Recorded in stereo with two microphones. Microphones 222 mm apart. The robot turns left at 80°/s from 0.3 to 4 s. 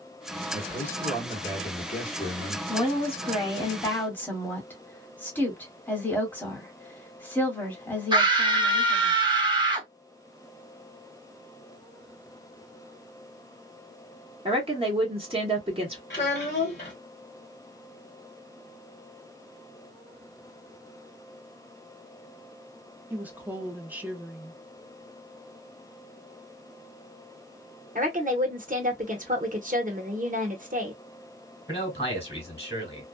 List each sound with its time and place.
0.5 s a man speaking: 170° right, 1.6 m; by 2.6 s 25° left, 1.6 m
2.7 s a woman speaking: 20° left (ahead or behind), 1.2 m; by 9.1 s 10° left (ahead or behind), 1.2 m
8.1 s a scream: 20° right (ahead or behind), 1.2 m
14.4 s a woman speaking: 25° right (ahead or behind), 0.9 m
16.1 s a child speaking: 40° left (ahead or behind), 0.8 m
23.1 s a woman speaking: 10° right (ahead or behind), 0.8 m
27.9 s a woman speaking: 35° right (ahead or behind), 1.0 m
31.7 s a man speaking: 30° left (ahead or behind), 1.3 m